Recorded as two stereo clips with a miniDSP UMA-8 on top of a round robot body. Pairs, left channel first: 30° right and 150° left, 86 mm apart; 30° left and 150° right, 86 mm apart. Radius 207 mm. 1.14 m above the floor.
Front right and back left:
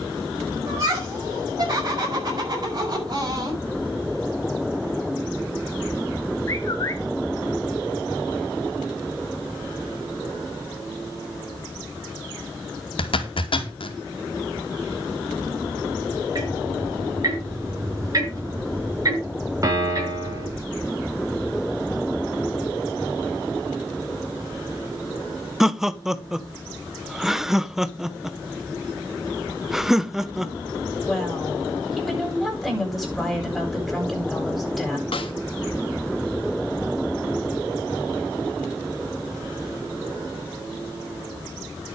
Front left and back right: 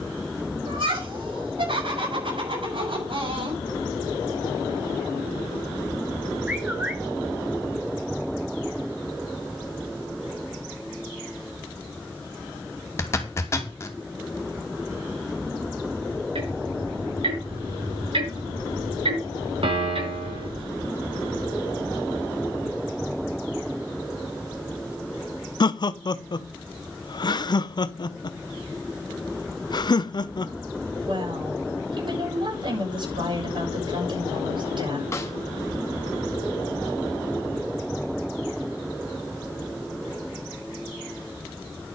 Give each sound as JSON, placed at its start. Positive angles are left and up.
{"t": 0.7, "sound": "laughter", "azimuth_deg": -155, "distance_m": 7.0}
{"t": 6.5, "sound": "a bird", "azimuth_deg": -75, "distance_m": 0.6}
{"t": 13.0, "sound": "a zipper", "azimuth_deg": -25, "distance_m": 2.5}
{"t": 16.4, "sound": "ticking", "azimuth_deg": -160, "distance_m": 5.5}
{"t": 19.6, "sound": "a piano", "azimuth_deg": -160, "distance_m": 4.0}
{"t": 25.6, "sound": "laughter", "azimuth_deg": 65, "distance_m": 0.9}
{"t": 31.1, "sound": "a woman speaking", "azimuth_deg": -120, "distance_m": 9.5}
{"t": 35.1, "sound": "a snare drum", "azimuth_deg": -30, "distance_m": 2.0}